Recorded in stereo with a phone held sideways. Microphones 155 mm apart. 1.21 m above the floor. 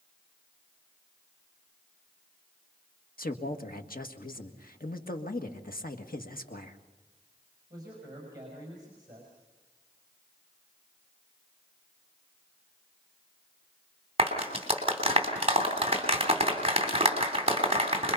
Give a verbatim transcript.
Sir Walter had just risen, and was delighted at the sight of his esquire. Was your herb gathering a success?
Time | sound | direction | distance
3.2 | a man speaking | 70° left (ahead or behind) | 1.7 m
7.7 | a man speaking | 25° right (ahead or behind) | 5.5 m
14.2 | a clap | 40° right (ahead or behind) | 3 m